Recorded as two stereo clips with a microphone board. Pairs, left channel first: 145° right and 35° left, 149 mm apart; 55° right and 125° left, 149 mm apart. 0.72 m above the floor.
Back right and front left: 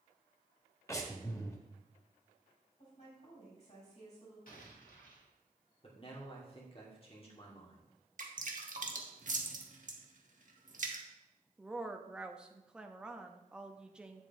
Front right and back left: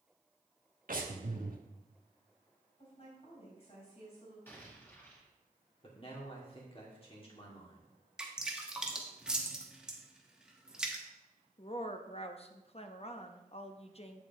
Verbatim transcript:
Of my colleagues, I see as little. But now I think I have changed my mind. Roar, grouse, and clamor on, all you Jane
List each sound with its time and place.
0.9 s breathing: 145° left, 1.1 m
2.8 s a woman speaking: 105° right, 4 m
4.5 s an explosion: 130° right, 2.5 m
5.8 s a man speaking: 100° right, 2.5 m
8.2 s dripping: 40° left, 1.1 m
11.6 s a woman speaking: 50° right, 0.8 m